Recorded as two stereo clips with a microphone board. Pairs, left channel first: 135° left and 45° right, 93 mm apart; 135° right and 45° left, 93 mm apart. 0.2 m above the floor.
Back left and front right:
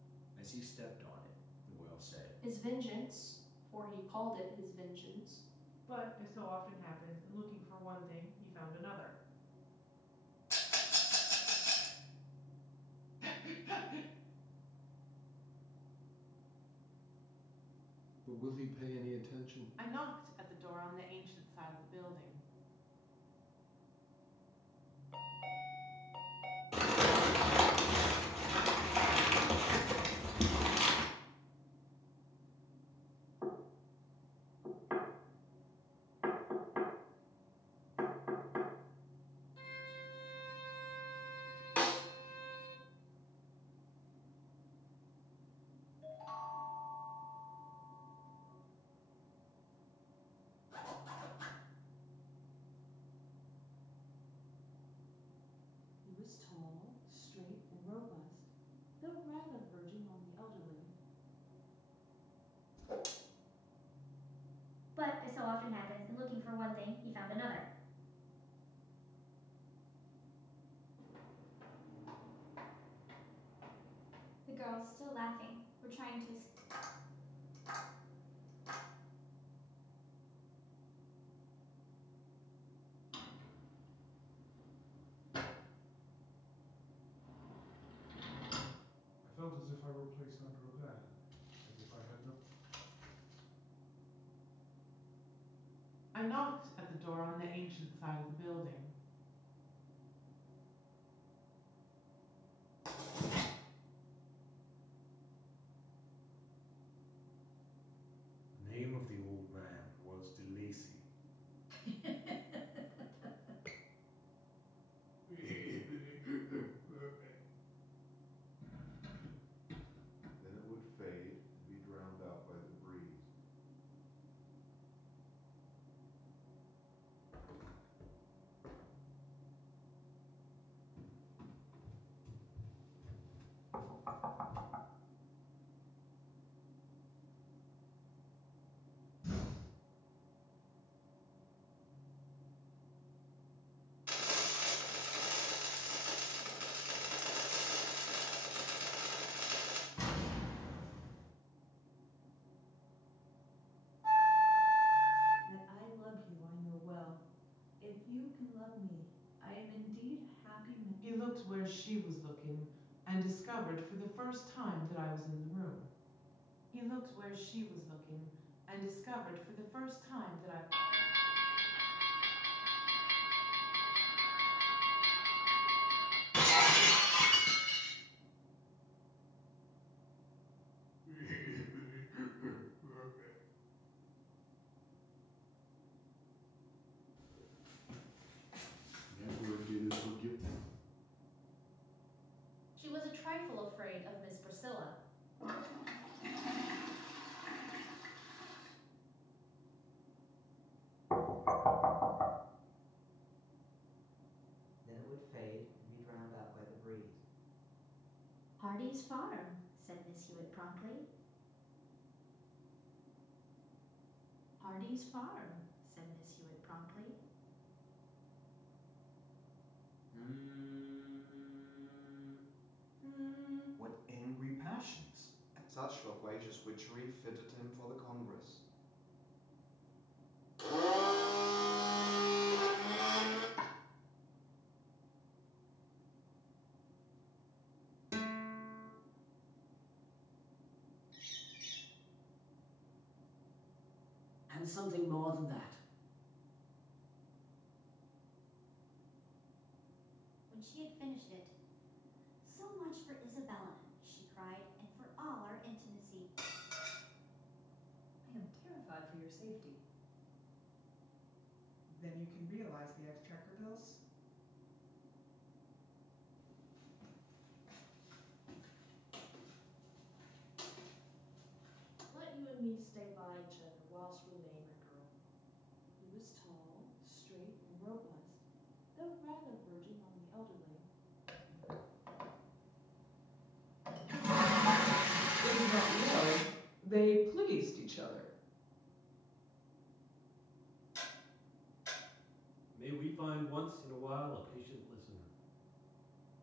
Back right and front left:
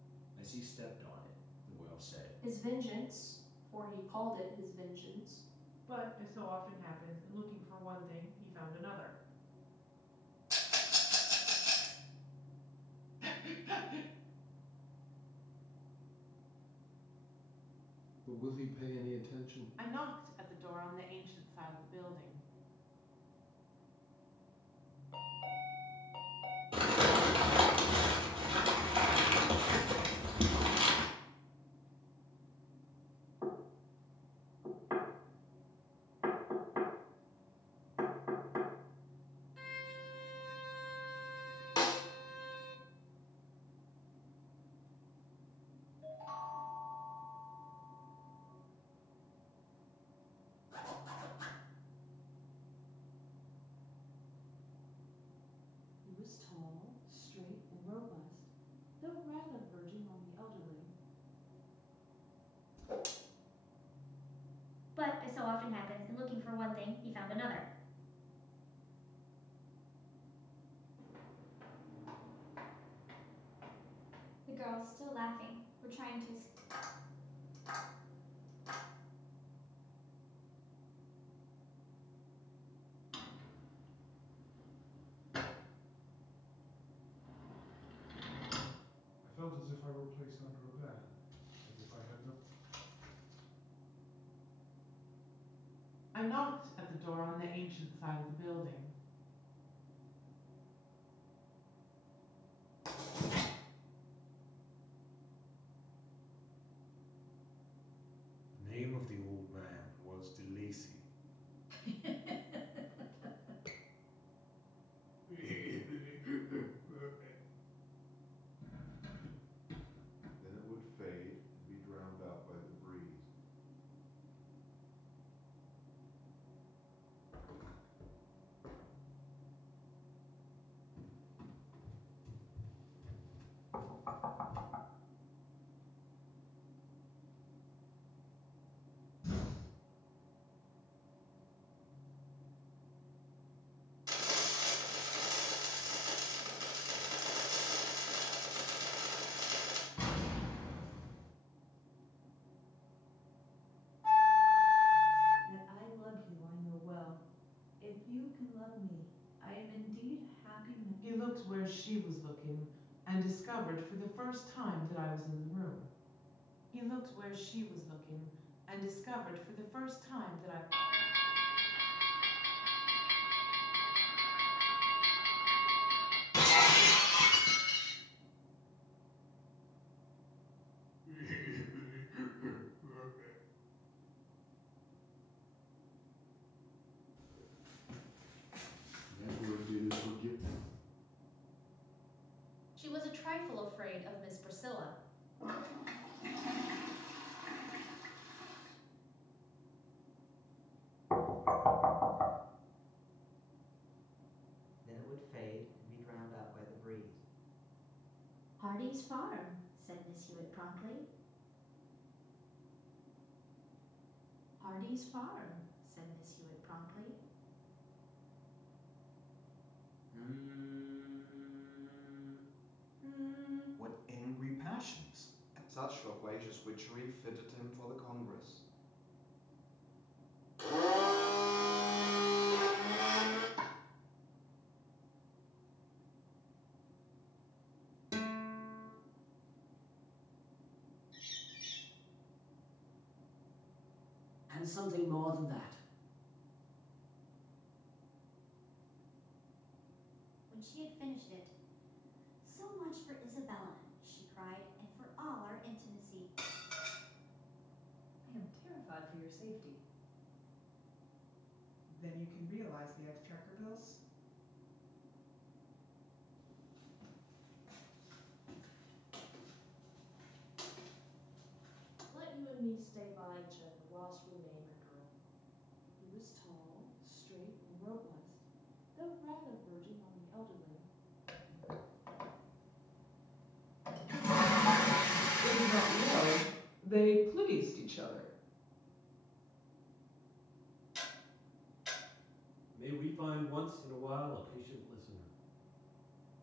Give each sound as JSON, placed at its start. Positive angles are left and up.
{"t": 0.4, "sound": "a man speaking", "azimuth_deg": 55, "distance_m": 2.5}
{"t": 2.4, "sound": "a woman speaking", "azimuth_deg": 25, "distance_m": 1.7}
{"t": 5.9, "sound": "a woman speaking", "azimuth_deg": 100, "distance_m": 1.7}
{"t": 10.5, "sound": "a rattle", "azimuth_deg": 85, "distance_m": 1.1}
{"t": 13.2, "sound": "breathing", "azimuth_deg": 100, "distance_m": 1.5}
{"t": 18.3, "sound": "a man speaking", "azimuth_deg": -150, "distance_m": 1.5}
{"t": 19.8, "sound": "a woman speaking", "azimuth_deg": 15, "distance_m": 1.0}
{"t": 25.1, "sound": "a chime", "azimuth_deg": -145, "distance_m": 0.7}
{"t": 26.7, "sound": "crumpling", "azimuth_deg": 50, "distance_m": 1.2}
{"t": 33.4, "sound": "knocking", "azimuth_deg": 20, "distance_m": 1.1}
{"t": 39.6, "sound": "a violin", "azimuth_deg": 135, "distance_m": 0.6}
{"t": 41.8, "sound": "a snare drum", "azimuth_deg": -155, "distance_m": 0.7}
{"t": 46.0, "sound": "a chime", "azimuth_deg": 50, "distance_m": 0.9}
{"t": 50.7, "sound": "a zipper", "azimuth_deg": 175, "distance_m": 1.8}
{"t": 56.0, "sound": "a woman speaking", "azimuth_deg": 105, "distance_m": 2.5}
{"t": 62.8, "sound": "a whoosh", "azimuth_deg": 100, "distance_m": 1.0}
{"t": 65.0, "sound": "a woman speaking", "azimuth_deg": -60, "distance_m": 1.4}
{"t": 71.0, "sound": "footsteps", "azimuth_deg": 105, "distance_m": 2.0}
{"t": 74.5, "sound": "a woman speaking", "azimuth_deg": 85, "distance_m": 1.1}
{"t": 76.6, "sound": "tapping", "azimuth_deg": 145, "distance_m": 2.0}
{"t": 83.1, "sound": "a drawer", "azimuth_deg": 140, "distance_m": 1.1}
{"t": 89.2, "sound": "a man speaking", "azimuth_deg": 160, "distance_m": 2.0}
{"t": 91.3, "sound": "sawing", "azimuth_deg": 40, "distance_m": 1.4}
{"t": 96.1, "sound": "a woman speaking", "azimuth_deg": -170, "distance_m": 1.1}
{"t": 102.8, "sound": "writing", "azimuth_deg": 180, "distance_m": 1.9}
{"t": 108.5, "sound": "a man speaking", "azimuth_deg": 135, "distance_m": 1.0}
{"t": 111.7, "sound": "a giggle", "azimuth_deg": 170, "distance_m": 1.6}
{"t": 113.7, "sound": "a squeak", "azimuth_deg": -155, "distance_m": 0.6}
{"t": 115.3, "sound": "laughter", "azimuth_deg": 150, "distance_m": 2.5}
{"t": 118.6, "sound": "cutlery clinking", "azimuth_deg": 180, "distance_m": 1.9}
{"t": 120.4, "sound": "a man speaking", "azimuth_deg": 130, "distance_m": 1.3}
{"t": 127.3, "sound": "a thud", "azimuth_deg": -175, "distance_m": 1.0}
{"t": 131.0, "sound": "a cupboard door", "azimuth_deg": 165, "distance_m": 1.5}
{"t": 133.7, "sound": "knocking", "azimuth_deg": -110, "distance_m": 0.9}
{"t": 139.2, "sound": "an explosion", "azimuth_deg": 180, "distance_m": 1.4}
{"t": 144.1, "sound": "frying", "azimuth_deg": 25, "distance_m": 1.2}
{"t": 150.0, "sound": "an explosion", "azimuth_deg": 170, "distance_m": 1.5}
{"t": 154.0, "sound": "a flute", "azimuth_deg": -60, "distance_m": 1.1}
{"t": 155.5, "sound": "a woman speaking", "azimuth_deg": 145, "distance_m": 1.9}
{"t": 161.0, "sound": "a woman speaking", "azimuth_deg": 175, "distance_m": 1.9}
{"t": 166.7, "sound": "a woman speaking", "azimuth_deg": -25, "distance_m": 1.0}
{"t": 170.7, "sound": "a bell", "azimuth_deg": 0, "distance_m": 0.7}
{"t": 176.3, "sound": "breaking glass", "azimuth_deg": -155, "distance_m": 1.1}
{"t": 181.1, "sound": "laughter", "azimuth_deg": 130, "distance_m": 1.1}
{"t": 187.2, "sound": "footsteps", "azimuth_deg": 105, "distance_m": 2.5}
{"t": 189.1, "sound": "a man speaking", "azimuth_deg": 55, "distance_m": 2.5}
{"t": 190.4, "sound": "an explosion", "azimuth_deg": 55, "distance_m": 1.6}
{"t": 192.8, "sound": "a woman speaking", "azimuth_deg": -40, "distance_m": 1.0}
{"t": 195.4, "sound": "a toilet flushing", "azimuth_deg": 65, "distance_m": 1.1}
{"t": 201.1, "sound": "knocking", "azimuth_deg": 165, "distance_m": 0.8}
{"t": 204.8, "sound": "a man speaking", "azimuth_deg": -35, "distance_m": 1.2}
{"t": 208.6, "sound": "a woman speaking", "azimuth_deg": 65, "distance_m": 1.2}
{"t": 214.6, "sound": "a woman speaking", "azimuth_deg": 65, "distance_m": 1.5}
{"t": 220.1, "sound": "singing", "azimuth_deg": 100, "distance_m": 1.0}
{"t": 223.8, "sound": "a man speaking", "azimuth_deg": -55, "distance_m": 1.0}
{"t": 225.7, "sound": "a man speaking", "azimuth_deg": 150, "distance_m": 1.7}
{"t": 230.6, "sound": "a blender", "azimuth_deg": 155, "distance_m": 1.5}
{"t": 233.6, "sound": "chopping", "azimuth_deg": 80, "distance_m": 1.8}
{"t": 238.1, "sound": "a guitar", "azimuth_deg": 10, "distance_m": 0.8}
{"t": 241.1, "sound": "a bird", "azimuth_deg": -160, "distance_m": 0.7}
{"t": 244.5, "sound": "a man speaking", "azimuth_deg": 80, "distance_m": 1.7}
{"t": 250.5, "sound": "a woman speaking", "azimuth_deg": 10, "distance_m": 1.3}
{"t": 256.4, "sound": "dishes clattering", "azimuth_deg": 145, "distance_m": 1.1}
{"t": 258.2, "sound": "a woman speaking", "azimuth_deg": 40, "distance_m": 1.6}
{"t": 261.9, "sound": "a woman speaking", "azimuth_deg": 175, "distance_m": 2.0}
{"t": 266.4, "sound": "footsteps", "azimuth_deg": 80, "distance_m": 1.8}
{"t": 272.1, "sound": "a woman speaking", "azimuth_deg": 55, "distance_m": 1.7}
{"t": 276.0, "sound": "a woman speaking", "azimuth_deg": 40, "distance_m": 1.1}
{"t": 281.3, "sound": "a toilet flushing", "azimuth_deg": -100, "distance_m": 1.0}
{"t": 285.4, "sound": "a woman speaking", "azimuth_deg": 155, "distance_m": 1.7}
{"t": 290.9, "sound": "ticking", "azimuth_deg": 130, "distance_m": 1.2}
{"t": 292.8, "sound": "a man speaking", "azimuth_deg": 80, "distance_m": 2.5}